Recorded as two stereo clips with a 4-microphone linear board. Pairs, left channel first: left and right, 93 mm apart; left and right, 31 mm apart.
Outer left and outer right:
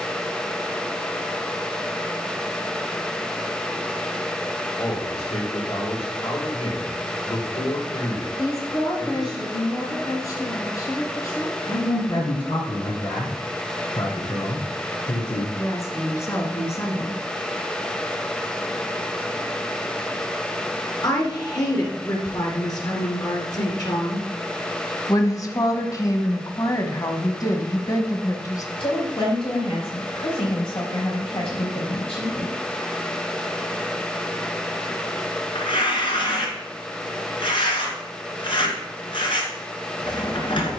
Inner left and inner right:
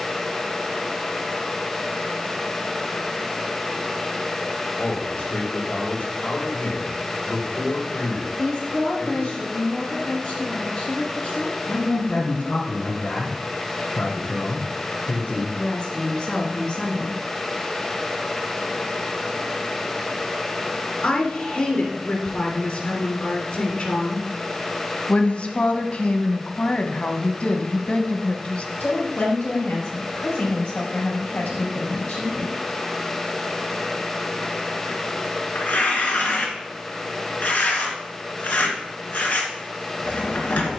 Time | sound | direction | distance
4.8 | a man speaking | 75° left (ahead or behind) | 5 m
8.4 | a woman speaking | 40° left (ahead or behind) | 3 m
11.7 | a man speaking | 65° left (ahead or behind) | 3 m
15.6 | a woman speaking | 30° left (ahead or behind) | 2 m
21.0 | a woman speaking | 45° left (ahead or behind) | 2.5 m
25.1 | a woman speaking | 40° left (ahead or behind) | 1.2 m
28.8 | a woman speaking | 70° left (ahead or behind) | 4.5 m
35.5 | tearing paper | 65° left (ahead or behind) | 2.5 m